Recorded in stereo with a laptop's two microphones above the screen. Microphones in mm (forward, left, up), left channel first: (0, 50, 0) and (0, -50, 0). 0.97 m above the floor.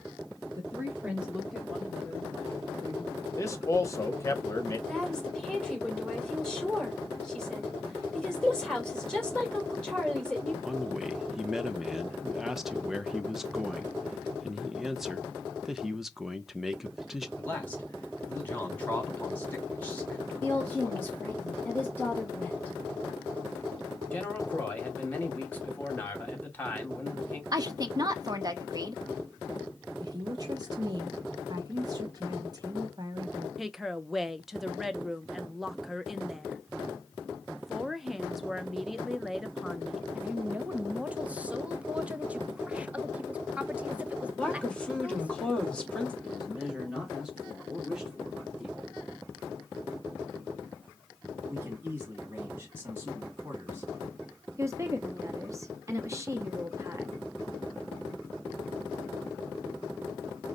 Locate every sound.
0.5 s a woman speaking: 35° right (ahead or behind), 1.2 m; by 3.6 s 25° left (ahead or behind), 3.5 m
3.4 s a man speaking: 30° left (ahead or behind), 1.1 m
4.9 s a woman speaking: 5° left (ahead or behind), 3 m
10.6 s a man speaking: 5° right (ahead or behind), 0.6 m
17.4 s a man speaking: 15° left (ahead or behind), 3 m
20.4 s a woman speaking: 20° left (ahead or behind), 2 m
24.1 s a man speaking: 20° left (ahead or behind), 2 m
27.5 s a woman speaking: 40° right (ahead or behind), 0.9 m
30.0 s a woman speaking: 40° right (ahead or behind), 0.6 m
33.6 s a woman speaking: 5° right (ahead or behind), 0.5 m
40.1 s a woman speaking: 15° right (ahead or behind), 0.6 m
44.4 s a woman speaking: 10° left (ahead or behind), 2.0 m
46.2 s a man speaking: 5° right (ahead or behind), 3 m
51.5 s a man speaking: 20° right (ahead or behind), 1.9 m
54.6 s a woman speaking: 30° right (ahead or behind), 0.9 m